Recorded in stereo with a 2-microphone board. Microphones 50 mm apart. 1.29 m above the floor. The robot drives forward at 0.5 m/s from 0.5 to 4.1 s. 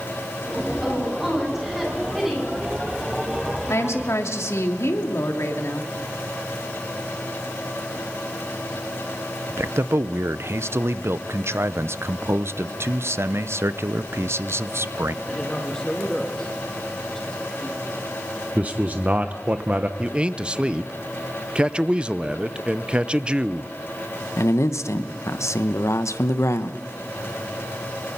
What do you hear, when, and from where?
0.8 s a woman speaking: 5° right (ahead or behind), 9 m
3.7 s a woman speaking: 65° left (ahead or behind), 2.5 m; by 5.9 s 70° left (ahead or behind), 2.5 m
9.5 s a man speaking: 65° right (ahead or behind), 0.6 m
15.2 s a woman speaking: 15° left (ahead or behind), 2.5 m
18.6 s a man speaking: 35° right (ahead or behind), 0.8 m
20.0 s a man speaking: 25° right (ahead or behind), 0.6 m
24.4 s a man speaking: 85° left, 1.0 m